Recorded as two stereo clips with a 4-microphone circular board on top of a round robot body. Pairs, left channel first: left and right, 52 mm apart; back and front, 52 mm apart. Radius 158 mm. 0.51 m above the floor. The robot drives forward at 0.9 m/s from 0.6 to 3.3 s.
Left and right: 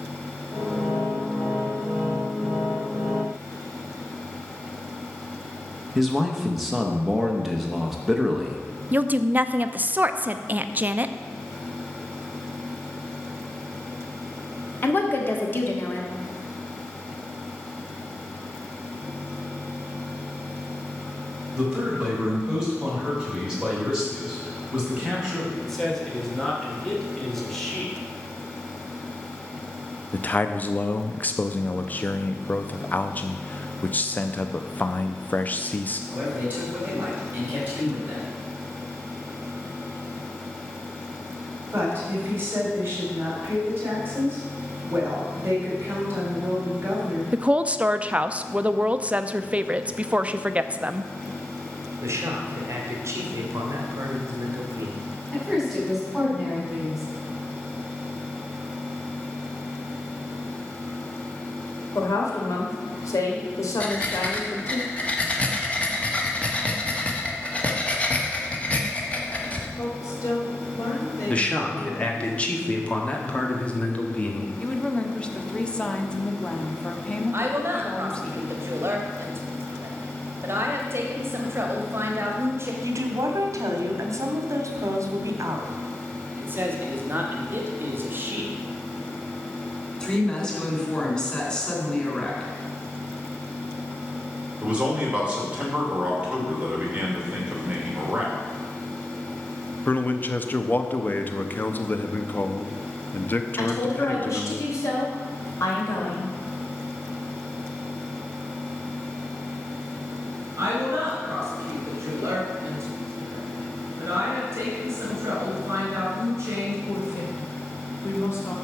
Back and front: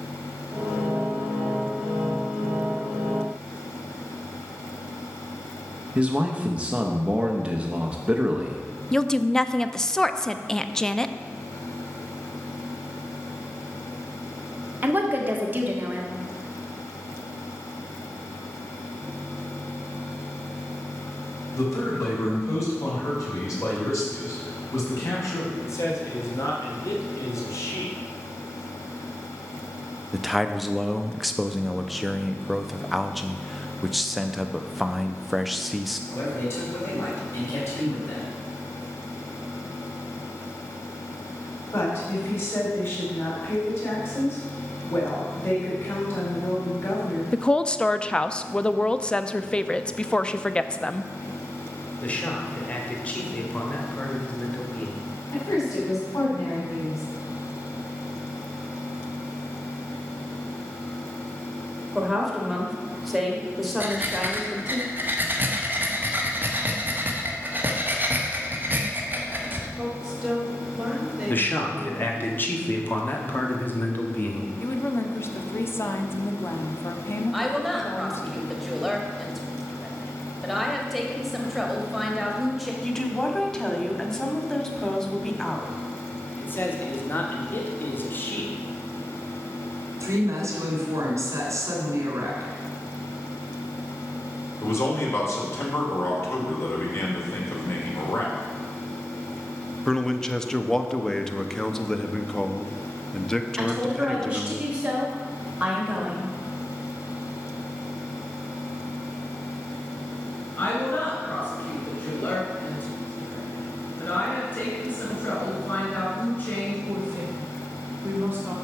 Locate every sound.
6.0 s a man speaking: 5° right, 1.1 m
8.9 s a woman speaking: 110° right, 0.7 m
14.8 s a woman speaking: 50° left, 1.9 m
21.5 s a man speaking: 165° right, 4.5 m
25.6 s a man speaking: 170° left, 3 m
30.1 s a man speaking: 90° left, 0.7 m
36.1 s a man speaking: 150° right, 5 m
41.7 s a woman speaking: 145° right, 4 m
47.3 s a woman speaking: 125° right, 0.7 m
52.0 s a man speaking: 115° right, 1.8 m
55.3 s a woman speaking: straight behind, 5 m
62.0 s a woman speaking: 90° left, 2.5 m
63.8 s breathing: 35° left, 1.7 m
69.8 s a woman speaking: 75° left, 4.5 m
71.3 s a man speaking: 150° left, 1.8 m
74.6 s a woman speaking: 155° left, 1.2 m
77.3 s a woman speaking: 90° right, 1.6 m
82.8 s a woman speaking: 100° right, 1.6 m
86.4 s a man speaking: 135° right, 1.5 m
90.0 s a woman speaking: 15° left, 3.5 m
94.6 s a man speaking: 155° right, 3 m
99.9 s a man speaking: 105° left, 1.0 m
103.6 s a woman speaking: 70° left, 3.5 m
110.6 s a woman speaking: 130° right, 4 m
116.9 s a woman speaking: 55° left, 3 m